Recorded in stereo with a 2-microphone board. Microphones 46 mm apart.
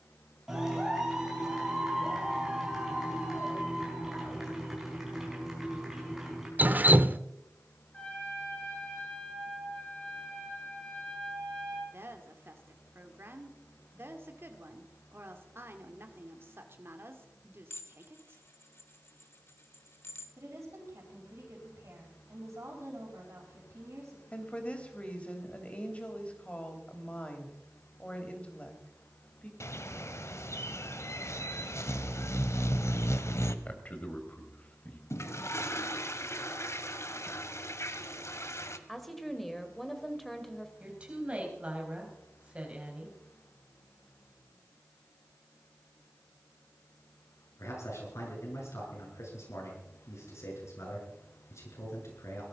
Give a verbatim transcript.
There's a festive program. There's a good one, or else I know nothing of such matters. Just take it. But it has been kept in pretty good repair, and was all done over about fifteen years ago. And for this reason, an angel is called a mind, or an intellect. Be After the reproof. As he drew near, one of them turned to her. You're too late, Lyra, said Annie. Perhaps I shall find it in my stocking on Christmas morning, he used to say to his mother, and she told him to pray on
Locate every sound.
0.5 s a clap: 10° right (ahead or behind), 5.5 m
6.6 s dripping: 35° right (ahead or behind), 0.6 m
7.9 s a trumpet: 20° left (ahead or behind), 5.5 m
11.9 s a woman speaking: 55° right (ahead or behind), 2 m
17.7 s dishes clattering: 55° left (ahead or behind), 1.2 m
20.4 s a woman speaking: 80° right, 4.5 m
24.3 s a woman speaking: 25° left (ahead or behind), 3 m
29.6 s a bird: 70° left (ahead or behind), 1.0 m
33.6 s a man speaking: 30° left (ahead or behind), 2.5 m
35.1 s a toilet flushing: 70° left (ahead or behind), 1.0 m
38.9 s a woman speaking: 5° left (ahead or behind), 2 m
40.8 s a woman speaking: 25° right (ahead or behind), 4.5 m
47.6 s a man speaking: 75° left (ahead or behind), 7.5 m